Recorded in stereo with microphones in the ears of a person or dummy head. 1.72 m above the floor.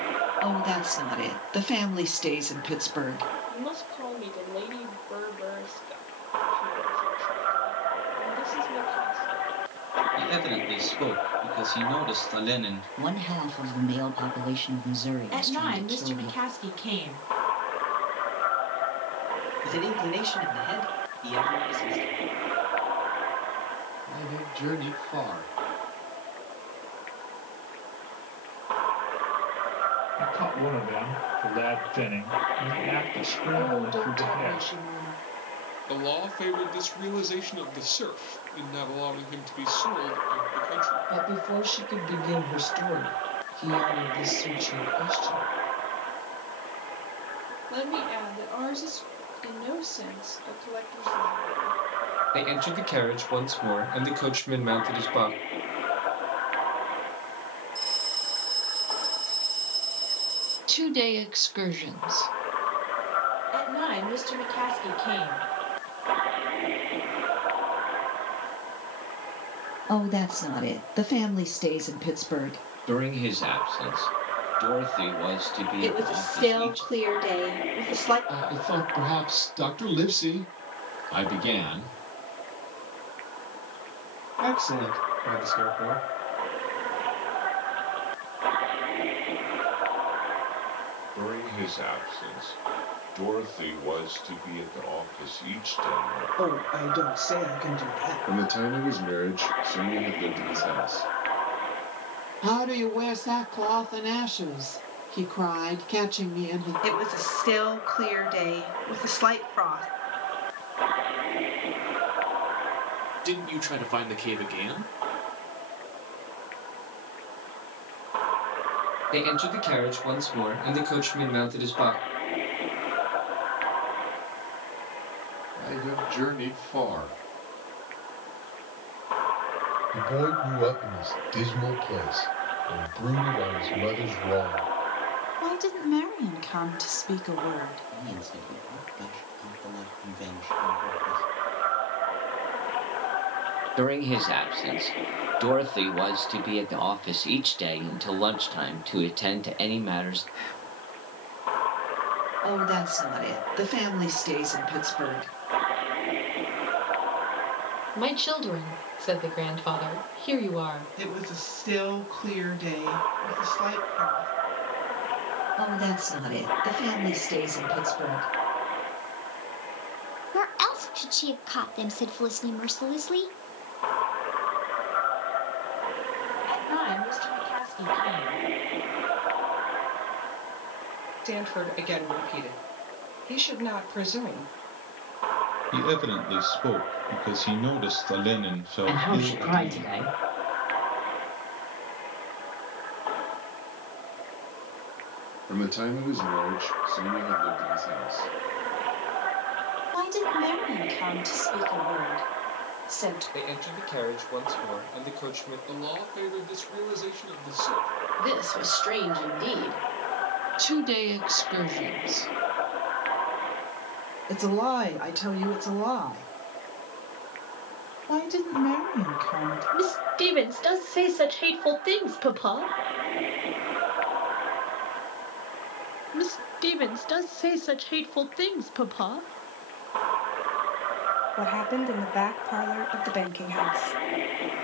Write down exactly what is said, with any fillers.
Oh, that's not it. The family stays in Pittsburgh. You must call me the Lady Berberska, she answered sharply. And this is my castle. He evidently spoke because he noticed Olenin. One half of the male population of Missouri. At nine, Mister McCaskey came. With an inclination in the head, he entered his history. I have journeyed far. I caught one of them, the lad Fenning, in the act of scrambling oh, through the head. The law favored this realization of the serf in not allowing him to be sold out of the country. But before she could begin her story, he added this searching question. Let me add that ours is in no sense a collector's library. They entered the carriage once more, and the coachman mounted his box. Two-day excursions. At nine, Mister McCaskey came. Oh, that's not it. The family stays in Pittsburgh. During his absence, Dorothy was to be It was a still, each... clear day, with a slight... Uh, I thought perhaps Doctor Livesey... I began. Excellent, cried the Scarecrow. During his absence, Dorothy was to be at the office each day. Oh, I don't say I can do that. From the time of his marriage, Sonia had lived in his house. How do you wear sackcloth and ashes? He cried, catching me in his... It was a still, clear day, with a slight frost. Didn't you try to find the cave again? They entered the carriage once more, and the coachman mounted his box. I have journeyed far. The boy grew up in this dismal place and brooded on his mother's wrong. Why didn't Marion come to speak a word? Any instant he might gush out the like revenge on her husband. During his absence, Dorothy was to be at the office each day until lunchtime to attend to any matters. Oh, that's not it. The family stays in Pittsburgh. My children, said the grandfather, here you are. It was a still, clear day, with a slight frost. Oh, that's not it. The family stays in Pittsburgh. Where else should she have caught them, said Felicity mercilessly. At nine, Mister McCaskey came. Sanford again repeated, he should not presume. He evidently spoke because he noticed Olenin felt ill. And how she cried today. From the time of his marriage, Sonia had lived in his house. Why didn't Marion come to speak a word? Said they entered the carriage once more, and the coachman... The law favored this realization of the serf. This was strange indeed. Two-day excursions. It's a lie. I tell you, it's a lie. Why didn't Marion come? Miss Stevens does say such hateful things, Papa. Miss Stevens does say such hateful things, Papa. What happened in the back parlor of the banking house.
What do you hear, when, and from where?
0.4 s a woman speaking: 5° right (ahead or behind), 1.2 m
3.5 s a woman speaking: 40° right (ahead or behind), 3 m
10.2 s a man speaking: 60° right (ahead or behind), 2.5 m
13.0 s a man speaking: 45° right (ahead or behind), 0.7 m
15.3 s a woman speaking: 55° right (ahead or behind), 2.5 m
19.6 s a man speaking: 20° right (ahead or behind), 3.5 m
24.1 s a man speaking: 30° right (ahead or behind), 2.5 m
30.2 s a man speaking: 45° right (ahead or behind), 2 m
33.6 s a woman speaking: 15° left (ahead or behind), 1.1 m
35.9 s a man speaking: 45° left (ahead or behind), 0.9 m
41.1 s a woman speaking: 45° right (ahead or behind), 2.5 m
47.7 s a woman speaking: 30° right (ahead or behind), 3 m
52.3 s a man speaking: 55° right (ahead or behind), 0.9 m
57.8 s a bell: 65° right (ahead or behind), 2 m
60.7 s a woman speaking: 50° right (ahead or behind), 0.7 m
63.5 s a woman speaking: 50° right (ahead or behind), 2.5 m
69.9 s a woman speaking: 15° left (ahead or behind), 0.6 m
72.9 s a man speaking: 40° right (ahead or behind), 2 m
75.8 s a woman speaking: 35° right (ahead or behind), 3 m
78.3 s a man speaking: 35° right (ahead or behind), 2.5 m
84.4 s a man speaking: 35° right (ahead or behind), 2.5 m
91.2 s a man speaking: 25° right (ahead or behind), 3 m
96.4 s a woman speaking: 30° right (ahead or behind), 3 m
98.3 s a man speaking: 15° right (ahead or behind), 1.1 m
102.4 s a woman speaking: 45° right (ahead or behind), 2 m
106.8 s a woman speaking: 60° left (ahead or behind), 0.8 m
113.2 s a man speaking: 80° right, 1.2 m
119.1 s a man speaking: 50° right (ahead or behind), 1.9 m
125.6 s a man speaking: 45° right (ahead or behind), 3.5 m
129.9 s a man speaking: 35° right (ahead or behind), 4 m
135.4 s a woman speaking: 65° left (ahead or behind), 0.5 m
137.9 s a man speaking: 20° right (ahead or behind), 4 m
143.8 s a man speaking: 35° right (ahead or behind), 0.7 m
150.3 s whispering: 70° left (ahead or behind), 0.8 m
152.4 s a woman speaking: 60° right (ahead or behind), 1.1 m
157.9 s a woman speaking: centre (ahead or behind), 1.5 m
161.0 s a woman speaking: 70° right (ahead or behind), 1.8 m
165.6 s a woman speaking: 50° right (ahead or behind), 1.9 m
170.3 s a woman speaking: 70° left (ahead or behind), 0.7 m
176.5 s a woman speaking: 65° left (ahead or behind), 1.0 m
181.2 s a woman speaking: 10° right (ahead or behind), 1.9 m
185.7 s a man speaking: 60° right (ahead or behind), 0.6 m
188.9 s a man speaking: 55° right (ahead or behind), 1.0 m
195.5 s a man speaking: 10° right (ahead or behind), 1.2 m
199.9 s a woman speaking: 40° right (ahead or behind), 3.5 m
203.3 s a man speaking: 15° left (ahead or behind), 1.2 m
205.7 s a man speaking: 40° right (ahead or behind), 2.5 m
208.2 s a woman speaking: 65° right (ahead or behind), 1.3 m
210.6 s a woman speaking: 75° right (ahead or behind), 0.6 m
214.3 s a woman speaking: 15° right (ahead or behind), 1.2 m
218.1 s a woman speaking: 50° left (ahead or behind), 0.6 m
219.7 s a woman speaking: 40° right (ahead or behind), 1.0 m
226.1 s a woman speaking: 60° left (ahead or behind), 0.5 m
231.4 s a woman speaking: 10° left (ahead or behind), 1.1 m